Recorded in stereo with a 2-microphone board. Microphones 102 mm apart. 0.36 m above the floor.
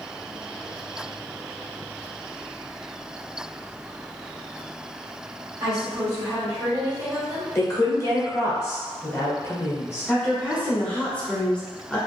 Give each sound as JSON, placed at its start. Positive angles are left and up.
{"t": 5.6, "sound": "a woman speaking", "side_deg": -35, "distance_m": 1.3}
{"t": 7.5, "sound": "a woman speaking", "side_deg": 25, "distance_m": 0.9}
{"t": 10.1, "sound": "a woman speaking", "side_deg": 10, "distance_m": 0.8}